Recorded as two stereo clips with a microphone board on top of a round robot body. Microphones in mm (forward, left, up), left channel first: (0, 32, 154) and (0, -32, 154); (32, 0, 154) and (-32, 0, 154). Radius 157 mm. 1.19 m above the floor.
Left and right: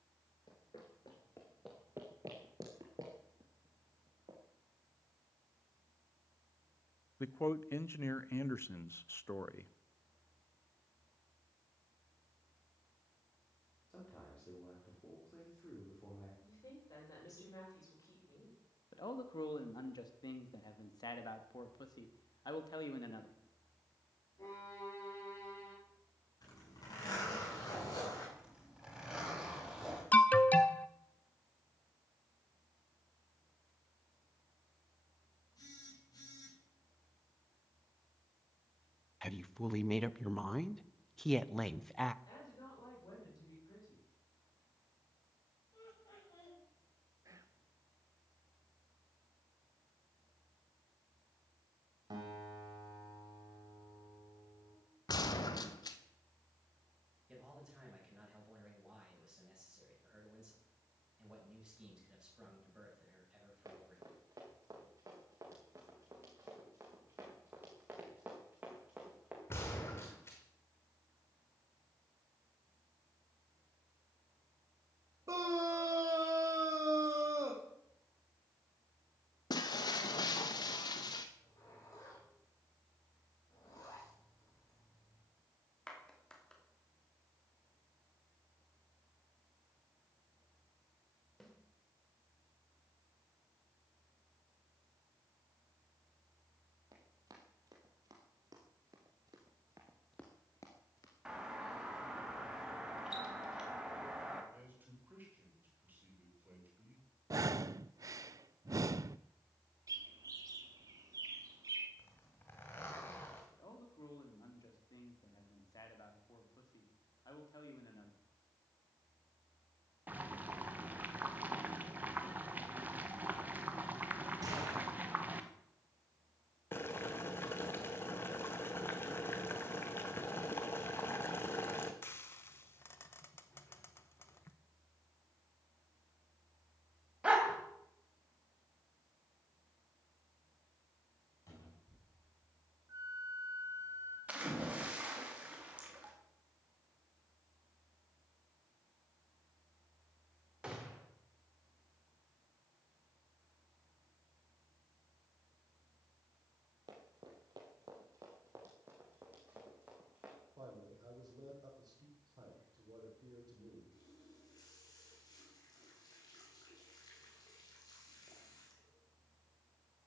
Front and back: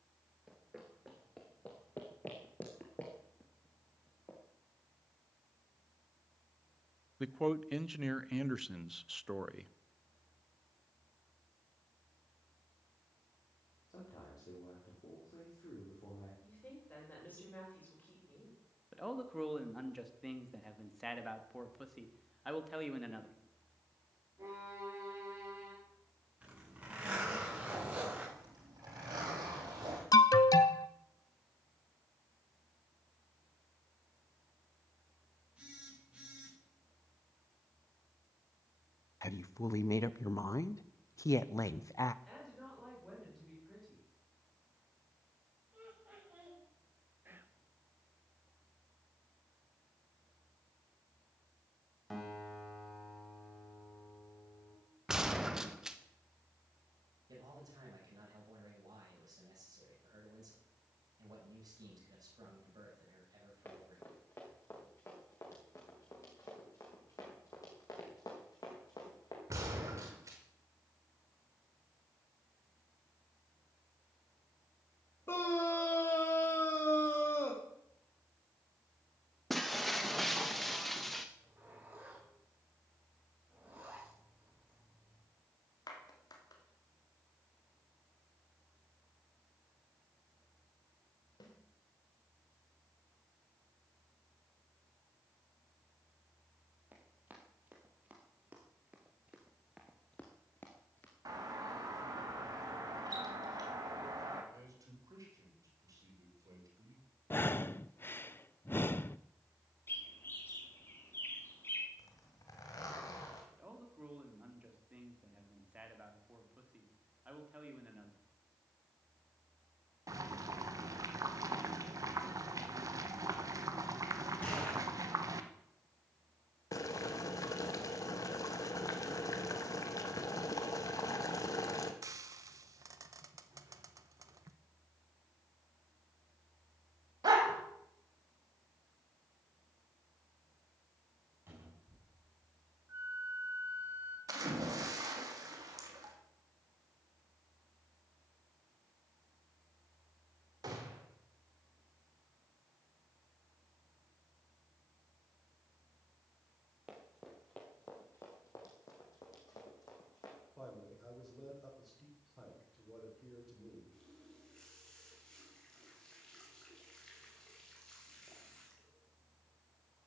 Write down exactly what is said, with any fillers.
We quote Engineer Anderson's story. Sometimes they work the whole play through before I... You think, then, that Mister Matthews will keep me? But all the cruel and unjust things that have been said about poor Pussy, I will tell you in another. Have you fully made up your mind? He at length asked. And do not like women to be pretty. Yet all the time I cannot help wondering why it was so necessary for her to win so, and what new schemes could have sprung from birth in her ever-fertile brain. Christians, proceeded Fledgeby. All the cruel and unjust things that have been said about poor Pussy, I will tell you in another. Finally, I was led up a steep plank to what appeared to me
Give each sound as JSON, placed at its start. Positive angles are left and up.
{"t": 0.5, "sound": "running footsteps", "azimuth_deg": 100, "distance_m": 1.3}
{"t": 7.2, "sound": "a man speaking", "azimuth_deg": 100, "distance_m": 0.7}
{"t": 13.9, "sound": "a man speaking", "azimuth_deg": 20, "distance_m": 4.5}
{"t": 16.4, "sound": "a woman speaking", "azimuth_deg": 65, "distance_m": 7.0}
{"t": 18.9, "sound": "a man speaking", "azimuth_deg": 90, "distance_m": 1.7}
{"t": 24.4, "sound": "a violin", "azimuth_deg": 130, "distance_m": 6.5}
{"t": 26.4, "sound": "a zipper", "azimuth_deg": 110, "distance_m": 8.0}
{"t": 28.4, "sound": "a zipper", "azimuth_deg": -170, "distance_m": 8.0}
{"t": 30.1, "sound": "an alarm", "azimuth_deg": 25, "distance_m": 0.8}
{"t": 35.6, "sound": "a phone buzzing", "azimuth_deg": 105, "distance_m": 6.5}
{"t": 39.2, "sound": "a woman speaking", "azimuth_deg": 5, "distance_m": 0.8}
{"t": 42.2, "sound": "a woman speaking", "azimuth_deg": 90, "distance_m": 7.5}
{"t": 45.7, "sound": "laughter", "azimuth_deg": 110, "distance_m": 8.5}
{"t": 47.2, "sound": "whispering", "azimuth_deg": -125, "distance_m": 1.2}
{"t": 52.1, "sound": "a guitar", "azimuth_deg": -85, "distance_m": 3.0}
{"t": 55.1, "sound": "a gunshot", "azimuth_deg": 100, "distance_m": 1.2}
{"t": 57.3, "sound": "a man speaking", "azimuth_deg": -170, "distance_m": 7.5}
{"t": 63.6, "sound": "running footsteps", "azimuth_deg": -60, "distance_m": 5.5}
{"t": 69.5, "sound": "a gunshot", "azimuth_deg": 140, "distance_m": 1.0}
{"t": 75.3, "sound": "a scream", "azimuth_deg": -55, "distance_m": 3.5}
{"t": 79.5, "sound": "breaking glass", "azimuth_deg": 90, "distance_m": 0.6}
{"t": 81.4, "sound": "a zipper", "azimuth_deg": 120, "distance_m": 9.0}
{"t": 85.9, "sound": "a clap", "azimuth_deg": 10, "distance_m": 3.5}
{"t": 91.4, "sound": "a snare drum", "azimuth_deg": 5, "distance_m": 2.5}
{"t": 96.9, "sound": "running footsteps", "azimuth_deg": -115, "distance_m": 2.5}
{"t": 101.2, "sound": "a doorbell", "azimuth_deg": -170, "distance_m": 3.5}
{"t": 104.5, "sound": "a man speaking", "azimuth_deg": -150, "distance_m": 5.5}
{"t": 107.3, "sound": "breathing", "azimuth_deg": -55, "distance_m": 0.5}
{"t": 109.9, "sound": "a bird", "azimuth_deg": -55, "distance_m": 1.5}
{"t": 112.0, "sound": "a zipper", "azimuth_deg": 35, "distance_m": 1.9}
{"t": 113.5, "sound": "a man speaking", "azimuth_deg": 110, "distance_m": 3.0}
{"t": 120.1, "sound": "boiling", "azimuth_deg": -150, "distance_m": 1.5}
{"t": 124.4, "sound": "a gunshot", "azimuth_deg": -65, "distance_m": 5.0}
{"t": 126.7, "sound": "boiling", "azimuth_deg": 35, "distance_m": 1.2}
{"t": 132.0, "sound": "frying", "azimuth_deg": 145, "distance_m": 0.8}
{"t": 137.2, "sound": "a dog barking", "azimuth_deg": -165, "distance_m": 2.5}
{"t": 141.5, "sound": "a cupboard door", "azimuth_deg": 125, "distance_m": 6.5}
{"t": 142.9, "sound": "a flute", "azimuth_deg": -125, "distance_m": 2.0}
{"t": 144.3, "sound": "a splash", "azimuth_deg": -160, "distance_m": 3.5}
{"t": 150.6, "sound": "a gunshot", "azimuth_deg": -165, "distance_m": 3.5}
{"t": 156.9, "sound": "running footsteps", "azimuth_deg": -105, "distance_m": 2.0}
{"t": 160.6, "sound": "a man speaking", "azimuth_deg": -80, "distance_m": 4.5}
{"t": 163.9, "sound": "a running tap", "azimuth_deg": 80, "distance_m": 4.5}